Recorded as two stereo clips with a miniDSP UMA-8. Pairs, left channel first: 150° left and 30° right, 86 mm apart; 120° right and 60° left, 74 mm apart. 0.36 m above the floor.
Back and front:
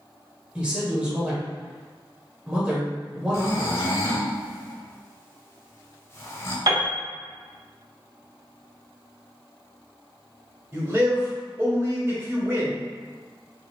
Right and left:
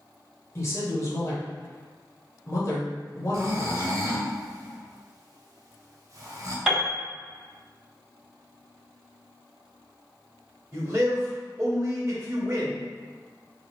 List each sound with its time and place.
0.6 s a man speaking: 100° right, 1.0 m
3.3 s snoring: 95° left, 0.6 m
6.7 s a piano: 25° right, 2.0 m
10.7 s a man speaking: 20° left, 1.1 m